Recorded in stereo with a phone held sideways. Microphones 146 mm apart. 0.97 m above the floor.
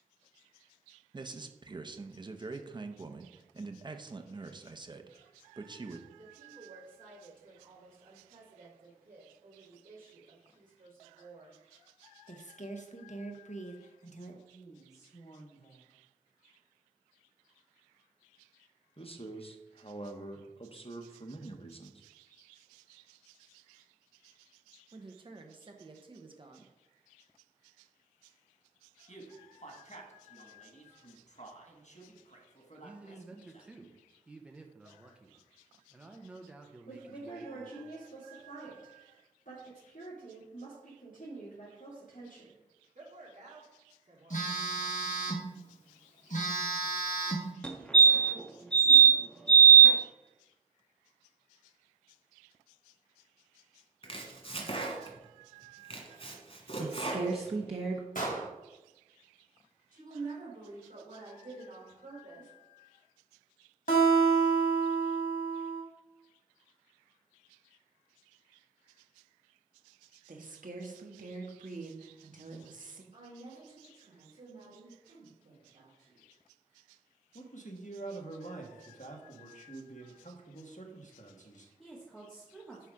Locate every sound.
1.1 s a man speaking: 30° right (ahead or behind), 0.7 m
6.2 s a woman speaking: 70° right (ahead or behind), 2.5 m
12.3 s a woman speaking: 55° left (ahead or behind), 1.0 m
14.5 s a woman speaking: 50° left (ahead or behind), 3 m
19.0 s a man speaking: 40° left (ahead or behind), 0.9 m
24.9 s a woman speaking: 35° right (ahead or behind), 0.9 m
29.1 s a man speaking: 55° left (ahead or behind), 1.6 m
32.8 s a man speaking: 10° right (ahead or behind), 0.8 m
36.9 s a woman speaking: 65° left (ahead or behind), 2.5 m
43.0 s a man speaking: 55° right (ahead or behind), 2 m
44.3 s a phone buzzing: 60° left (ahead or behind), 1.7 m
47.6 s a fire alarm: 5° left (ahead or behind), 1.1 m
54.0 s chopping: 40° left (ahead or behind), 1.5 m
56.8 s a woman speaking: 40° right (ahead or behind), 0.9 m
58.1 s an explosion: 70° left (ahead or behind), 3 m
59.9 s a woman speaking: 80° right, 4 m
63.9 s a guitar: 70° left (ahead or behind), 2.5 m
70.3 s a woman speaking: 65° right (ahead or behind), 1.4 m
73.1 s a woman speaking: 85° right, 3 m
77.3 s a man speaking: 55° left (ahead or behind), 1.3 m
81.8 s a woman speaking: 5° left (ahead or behind), 1.3 m